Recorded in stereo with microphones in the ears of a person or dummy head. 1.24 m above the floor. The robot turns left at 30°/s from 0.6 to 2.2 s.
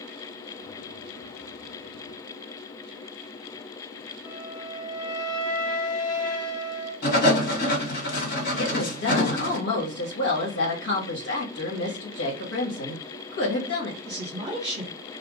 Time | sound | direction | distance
4.2 | a flute | 25° left (ahead or behind) | 0.8 m
7.0 | writing | 65° left (ahead or behind) | 1.5 m
8.6 | a woman speaking | 65° left (ahead or behind) | 1.3 m
14.1 | a woman speaking | 40° right (ahead or behind) | 1.1 m